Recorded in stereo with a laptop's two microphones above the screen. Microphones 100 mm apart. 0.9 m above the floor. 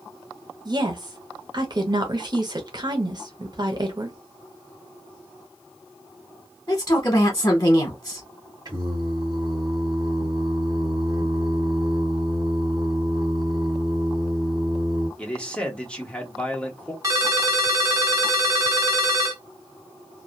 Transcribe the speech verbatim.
"Yes, I could not refuse such kindness," replied Edward. "Let's talk about something else." It is said that you had violent...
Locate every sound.
0.7 s a woman speaking: 45° right (ahead or behind), 0.7 m
6.7 s a man speaking: 35° left (ahead or behind), 1.0 m
8.7 s singing: 40° right (ahead or behind), 1.5 m
15.2 s a man speaking: 10° left (ahead or behind), 1.0 m
17.0 s a ringtone: 30° right (ahead or behind), 1.6 m